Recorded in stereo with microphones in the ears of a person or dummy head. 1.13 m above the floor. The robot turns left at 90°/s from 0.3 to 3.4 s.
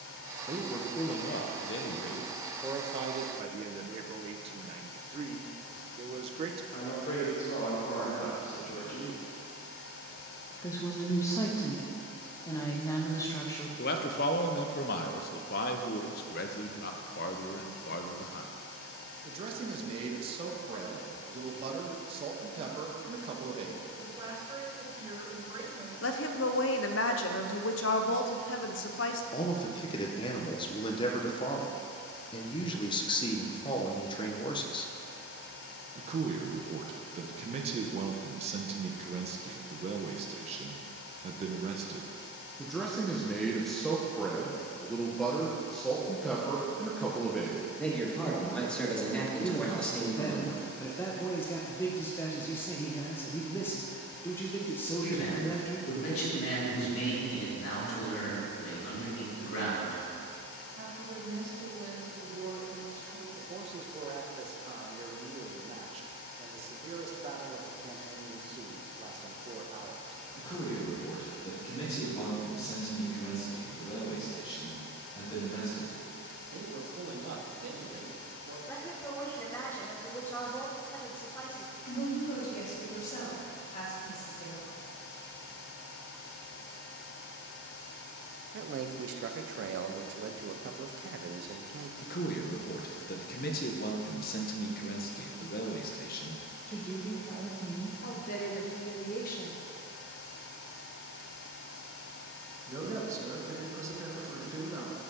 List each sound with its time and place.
0.5 s a man speaking: 165° right, 0.7 m; by 3.3 s 55° right, 0.7 m
3.4 s a man speaking: 30° right (ahead or behind), 0.6 m
6.7 s a woman speaking: 50° left (ahead or behind), 1.1 m
10.6 s a woman speaking: 20° left (ahead or behind), 0.7 m
13.8 s a man speaking: 55° left (ahead or behind), 0.6 m
19.2 s a man speaking: 30° right (ahead or behind), 0.9 m
24.0 s a woman speaking: 25° right (ahead or behind), 2 m
26.0 s a woman speaking: 65° left (ahead or behind), 0.5 m
29.3 s a man speaking: 25° left (ahead or behind), 0.5 m
36.0 s a man speaking: 35° right (ahead or behind), 0.6 m
42.6 s a man speaking: centre (ahead or behind), 0.7 m
47.8 s a man speaking: 5° left (ahead or behind), 1.5 m
49.4 s a man speaking: 10° left (ahead or behind), 0.6 m
55.0 s a man speaking: 85° left, 3 m
60.8 s a woman speaking: 60° right (ahead or behind), 1.9 m
63.4 s a man speaking: 35° right (ahead or behind), 1.0 m
70.3 s a man speaking: 35° left (ahead or behind), 2.5 m
76.5 s a man speaking: 85° right, 1.3 m
78.7 s a woman speaking: 10° left (ahead or behind), 0.8 m
81.8 s a woman speaking: 45° left (ahead or behind), 1.8 m
88.5 s a man speaking: 65° right (ahead or behind), 0.6 m
92.0 s a man speaking: 45° left (ahead or behind), 0.6 m
96.7 s a woman speaking: 5° left (ahead or behind), 0.7 m
98.0 s a woman speaking: 40° left (ahead or behind), 0.8 m
102.7 s a man speaking: 15° right (ahead or behind), 1.3 m